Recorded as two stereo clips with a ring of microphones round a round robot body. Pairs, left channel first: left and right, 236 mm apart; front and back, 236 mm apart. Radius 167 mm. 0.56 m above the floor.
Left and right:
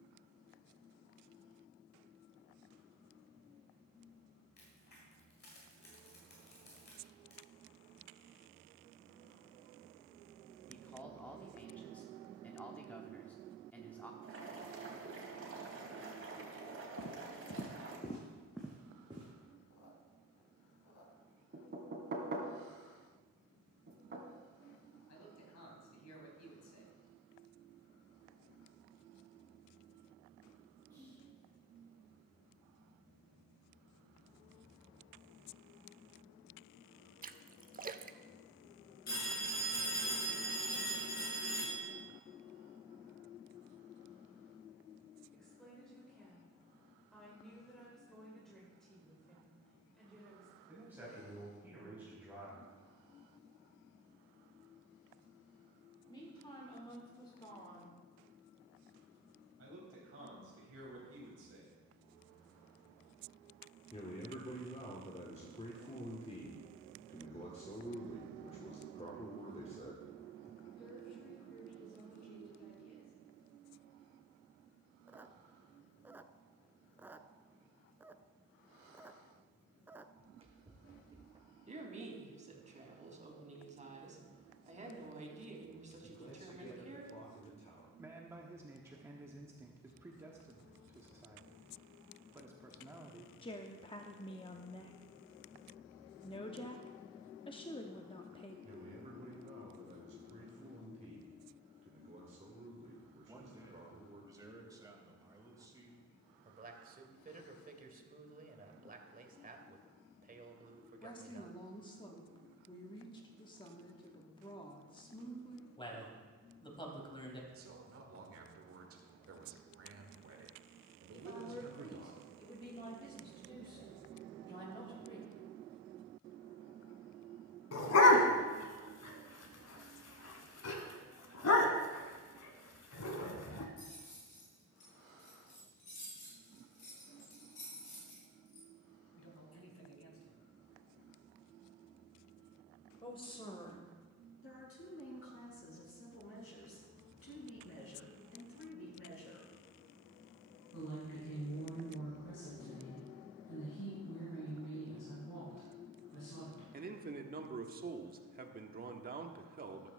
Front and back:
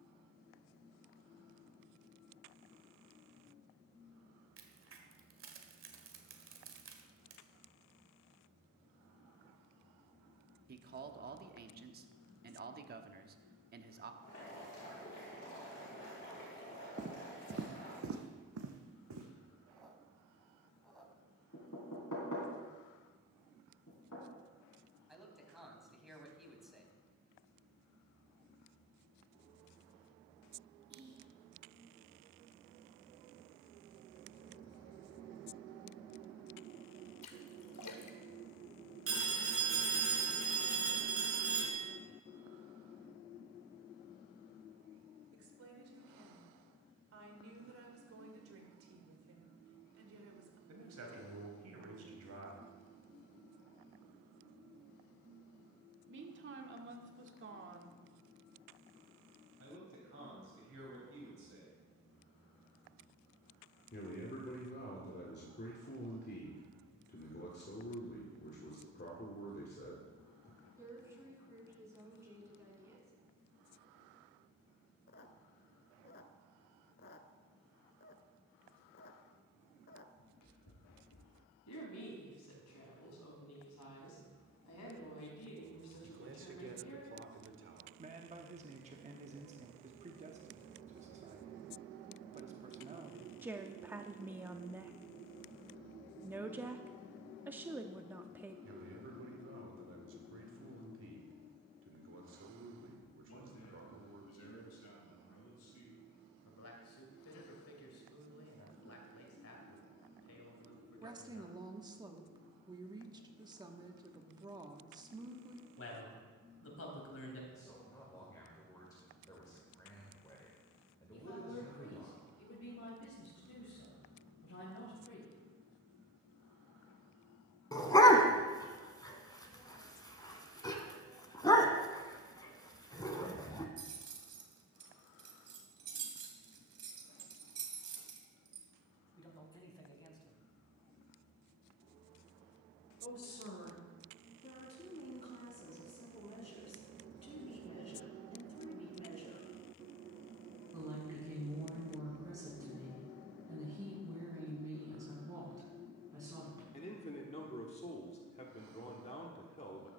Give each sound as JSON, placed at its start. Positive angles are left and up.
{"t": 4.6, "sound": "a crack", "azimuth_deg": 150, "distance_m": 1.7}
{"t": 10.7, "sound": "a man speaking", "azimuth_deg": 170, "distance_m": 0.9}
{"t": 14.2, "sound": "boiling", "azimuth_deg": -65, "distance_m": 3.5}
{"t": 17.0, "sound": "footsteps", "azimuth_deg": 120, "distance_m": 1.9}
{"t": 19.7, "sound": "a squeak", "azimuth_deg": 90, "distance_m": 2.5}
{"t": 21.5, "sound": "knocking", "azimuth_deg": -45, "distance_m": 3.0}
{"t": 25.1, "sound": "a man speaking", "azimuth_deg": 90, "distance_m": 3.5}
{"t": 30.9, "sound": "whispering", "azimuth_deg": 165, "distance_m": 1.3}
{"t": 37.2, "sound": "a splash", "azimuth_deg": -35, "distance_m": 0.8}
{"t": 39.1, "sound": "a phone ringing", "azimuth_deg": 155, "distance_m": 5.0}
{"t": 45.3, "sound": "a woman speaking", "azimuth_deg": 180, "distance_m": 2.5}
{"t": 50.7, "sound": "a man speaking", "azimuth_deg": -175, "distance_m": 3.0}
{"t": 56.1, "sound": "a woman speaking", "azimuth_deg": 160, "distance_m": 1.7}
{"t": 59.6, "sound": "a man speaking", "azimuth_deg": -135, "distance_m": 4.0}
{"t": 63.9, "sound": "a man speaking", "azimuth_deg": 35, "distance_m": 2.0}
{"t": 70.8, "sound": "a woman speaking", "azimuth_deg": 100, "distance_m": 5.0}
{"t": 75.1, "sound": "a squeak", "azimuth_deg": -10, "distance_m": 0.6}
{"t": 80.2, "sound": "running footsteps", "azimuth_deg": -25, "distance_m": 2.5}
{"t": 81.7, "sound": "a woman speaking", "azimuth_deg": -30, "distance_m": 3.5}
{"t": 86.0, "sound": "a man speaking", "azimuth_deg": 155, "distance_m": 1.9}
{"t": 88.0, "sound": "a man speaking", "azimuth_deg": -160, "distance_m": 0.9}
{"t": 93.4, "sound": "a woman speaking", "azimuth_deg": 110, "distance_m": 0.6}
{"t": 98.6, "sound": "a man speaking", "azimuth_deg": -155, "distance_m": 2.0}
{"t": 103.2, "sound": "a man speaking", "azimuth_deg": -15, "distance_m": 3.5}
{"t": 106.5, "sound": "a man speaking", "azimuth_deg": -35, "distance_m": 2.0}
{"t": 111.0, "sound": "a woman speaking", "azimuth_deg": 130, "distance_m": 1.2}
{"t": 115.8, "sound": "a man speaking", "azimuth_deg": 20, "distance_m": 3.5}
{"t": 117.5, "sound": "a man speaking", "azimuth_deg": -80, "distance_m": 1.8}
{"t": 121.1, "sound": "a woman speaking", "azimuth_deg": 20, "distance_m": 3.0}
{"t": 127.7, "sound": "a dog barking", "azimuth_deg": 75, "distance_m": 1.6}
{"t": 133.8, "sound": "keys jangling", "azimuth_deg": 155, "distance_m": 2.0}
{"t": 139.2, "sound": "a man speaking", "azimuth_deg": 75, "distance_m": 3.5}
{"t": 143.0, "sound": "a woman speaking", "azimuth_deg": 20, "distance_m": 2.0}
{"t": 144.4, "sound": "a woman speaking", "azimuth_deg": 65, "distance_m": 5.5}
{"t": 150.7, "sound": "a woman speaking", "azimuth_deg": 105, "distance_m": 5.5}
{"t": 156.7, "sound": "a man speaking", "azimuth_deg": -55, "distance_m": 1.2}